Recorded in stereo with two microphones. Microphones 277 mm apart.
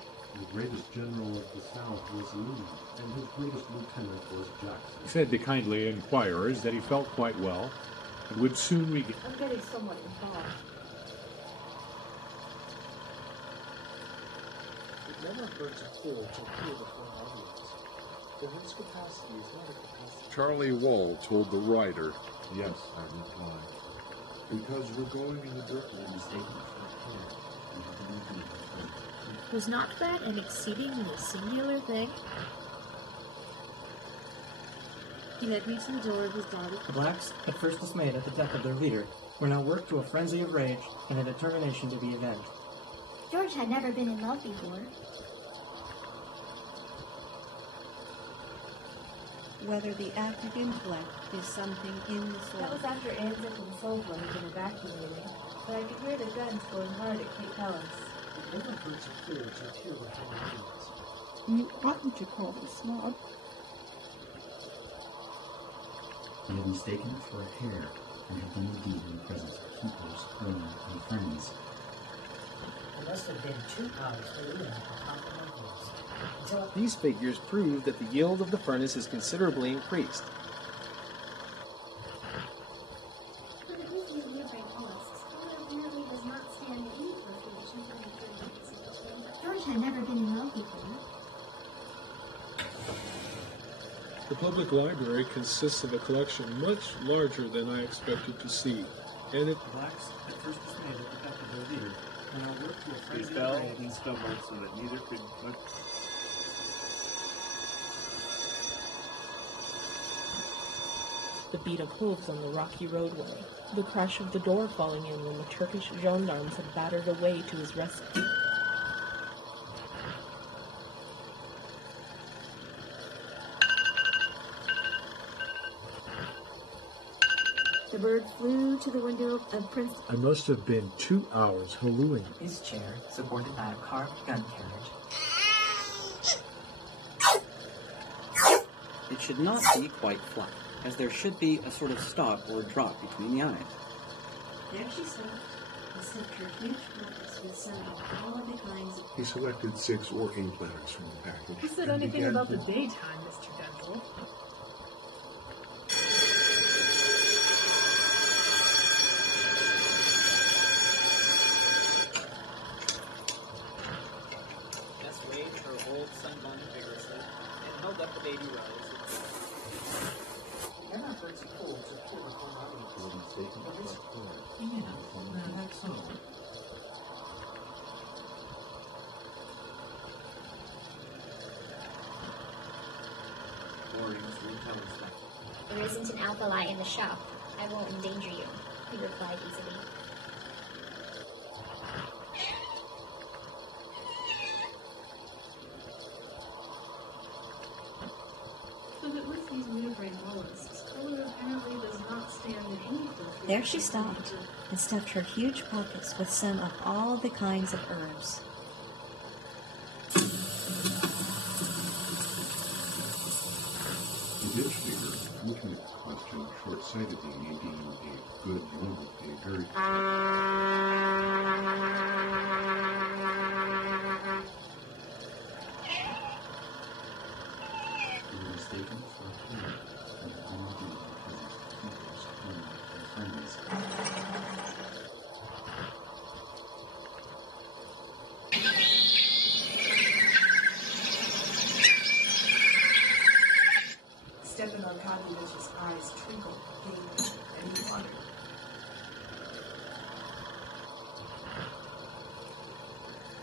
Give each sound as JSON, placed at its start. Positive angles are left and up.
{"t": 0.3, "sound": "a man speaking", "side_deg": 35, "distance_m": 7.5}
{"t": 5.0, "sound": "a man speaking", "side_deg": 10, "distance_m": 0.8}
{"t": 9.2, "sound": "a woman speaking", "side_deg": -5, "distance_m": 4.0}
{"t": 15.1, "sound": "a man speaking", "side_deg": -20, "distance_m": 3.0}
{"t": 20.3, "sound": "a man speaking", "side_deg": 45, "distance_m": 0.5}
{"t": 22.5, "sound": "a man speaking", "side_deg": 35, "distance_m": 1.7}
{"t": 25.9, "sound": "a man speaking", "side_deg": 25, "distance_m": 9.0}
{"t": 29.5, "sound": "a woman speaking", "side_deg": -50, "distance_m": 1.0}
{"t": 35.4, "sound": "a woman speaking", "side_deg": -55, "distance_m": 1.2}
{"t": 36.9, "sound": "a man speaking", "side_deg": -75, "distance_m": 1.3}
{"t": 43.3, "sound": "a woman speaking", "side_deg": 5, "distance_m": 3.0}
{"t": 49.6, "sound": "a woman speaking", "side_deg": -25, "distance_m": 1.5}
{"t": 52.6, "sound": "a woman speaking", "side_deg": -5, "distance_m": 4.5}
{"t": 58.4, "sound": "a man speaking", "side_deg": 30, "distance_m": 8.5}
{"t": 61.5, "sound": "a woman speaking", "side_deg": -25, "distance_m": 0.7}
{"t": 66.5, "sound": "a man speaking", "side_deg": 30, "distance_m": 8.0}
{"t": 72.9, "sound": "a man speaking", "side_deg": 25, "distance_m": 4.5}
{"t": 76.8, "sound": "a man speaking", "side_deg": 0, "distance_m": 0.8}
{"t": 83.7, "sound": "a woman speaking", "side_deg": 20, "distance_m": 9.5}
{"t": 89.4, "sound": "a woman speaking", "side_deg": 35, "distance_m": 6.0}
{"t": 92.6, "sound": "a drawer", "side_deg": 20, "distance_m": 8.0}
{"t": 94.3, "sound": "a man speaking", "side_deg": -45, "distance_m": 0.9}
{"t": 99.7, "sound": "a man speaking", "side_deg": 30, "distance_m": 5.5}
{"t": 103.1, "sound": "a man speaking", "side_deg": 10, "distance_m": 2.0}
{"t": 105.7, "sound": "a bell", "side_deg": -10, "distance_m": 3.5}
{"t": 111.5, "sound": "a woman speaking", "side_deg": -25, "distance_m": 0.8}
{"t": 118.2, "sound": "a guitar", "side_deg": 30, "distance_m": 7.5}
{"t": 123.6, "sound": "an alarm", "side_deg": -15, "distance_m": 1.3}
{"t": 127.9, "sound": "a woman speaking", "side_deg": -75, "distance_m": 3.0}
{"t": 130.1, "sound": "a man speaking", "side_deg": -65, "distance_m": 0.6}
{"t": 132.4, "sound": "a man speaking", "side_deg": 5, "distance_m": 5.0}
{"t": 135.1, "sound": "a baby crying", "side_deg": 40, "distance_m": 1.5}
{"t": 137.2, "sound": "tape being pulled", "side_deg": 5, "distance_m": 0.9}
{"t": 139.1, "sound": "a man speaking", "side_deg": 30, "distance_m": 0.9}
{"t": 144.7, "sound": "a woman speaking", "side_deg": 25, "distance_m": 9.5}
{"t": 149.2, "sound": "a man speaking", "side_deg": -30, "distance_m": 2.0}
{"t": 151.6, "sound": "a woman speaking", "side_deg": -60, "distance_m": 1.4}
{"t": 155.9, "sound": "a bell", "side_deg": 50, "distance_m": 1.9}
{"t": 162.2, "sound": "keys jangling", "side_deg": 50, "distance_m": 2.5}
{"t": 165.0, "sound": "a man speaking", "side_deg": -65, "distance_m": 3.5}
{"t": 169.1, "sound": "footsteps", "side_deg": 35, "distance_m": 8.5}
{"t": 170.8, "sound": "a man speaking", "side_deg": 10, "distance_m": 6.5}
{"t": 173.0, "sound": "a man speaking", "side_deg": 15, "distance_m": 3.5}
{"t": 174.6, "sound": "a man speaking", "side_deg": 20, "distance_m": 7.0}
{"t": 183.9, "sound": "a man speaking", "side_deg": -55, "distance_m": 3.0}
{"t": 185.7, "sound": "a woman speaking", "side_deg": -25, "distance_m": 3.0}
{"t": 192.3, "sound": "a squeak", "side_deg": 35, "distance_m": 0.5}
{"t": 199.0, "sound": "a woman speaking", "side_deg": 10, "distance_m": 7.0}
{"t": 203.5, "sound": "a woman speaking", "side_deg": -25, "distance_m": 1.4}
{"t": 210.1, "sound": "a running tap", "side_deg": -70, "distance_m": 2.0}
{"t": 214.4, "sound": "a man speaking", "side_deg": 25, "distance_m": 8.5}
{"t": 219.7, "sound": "a trumpet", "side_deg": -10, "distance_m": 3.5}
{"t": 225.8, "sound": "a squeak", "side_deg": -30, "distance_m": 0.7}
{"t": 228.3, "sound": "a man speaking", "side_deg": 20, "distance_m": 6.5}
{"t": 233.7, "sound": "a rattle", "side_deg": -5, "distance_m": 0.9}
{"t": 238.5, "sound": "a bird", "side_deg": 30, "distance_m": 1.0}
{"t": 244.4, "sound": "a woman speaking", "side_deg": 30, "distance_m": 4.5}
{"t": 247.2, "sound": "a rattle", "side_deg": 0, "distance_m": 3.0}